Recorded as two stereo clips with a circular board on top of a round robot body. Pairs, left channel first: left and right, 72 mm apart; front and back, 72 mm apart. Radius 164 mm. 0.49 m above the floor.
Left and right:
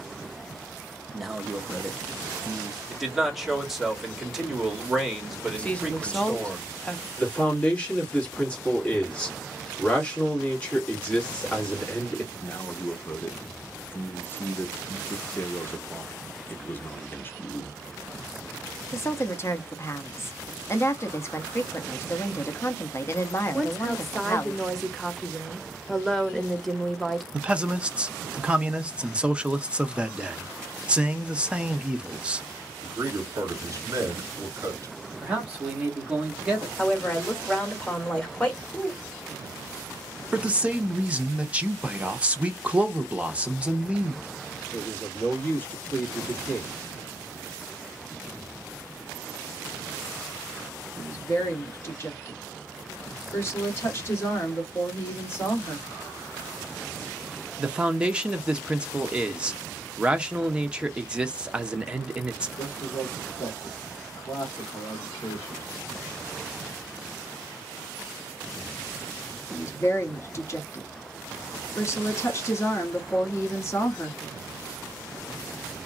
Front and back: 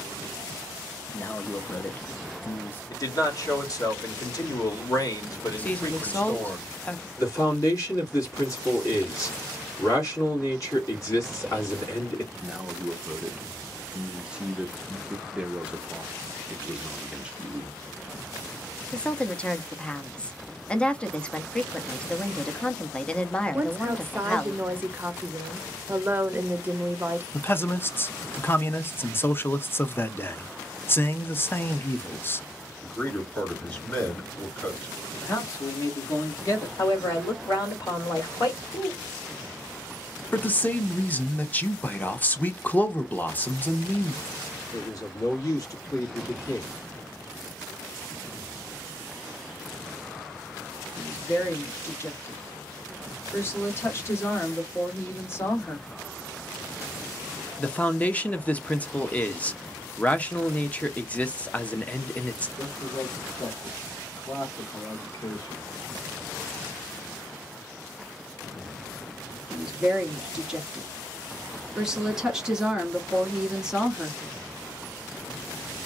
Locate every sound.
1.1 s a man speaking: 10° right, 0.8 m
2.9 s a man speaking: straight ahead, 1.7 m
5.6 s a woman speaking: 40° left, 0.7 m
7.2 s a man speaking: 25° left, 1.8 m
12.3 s a man speaking: 115° left, 0.9 m
18.9 s a woman speaking: 70° left, 0.8 m
23.5 s a woman speaking: 175° left, 0.8 m
27.3 s a man speaking: 25° right, 0.7 m
32.8 s a man speaking: 60° right, 1.8 m
35.2 s a man speaking: 20° right, 1.4 m
36.8 s a woman speaking: 20° left, 2 m
40.3 s a man speaking: 35° right, 0.9 m
44.7 s a man speaking: 30° left, 1.7 m
51.0 s a woman speaking: 45° left, 1.6 m
57.6 s a man speaking: 35° right, 0.7 m
62.6 s a man speaking: 45° left, 1.4 m
69.5 s a woman speaking: 105° left, 1.4 m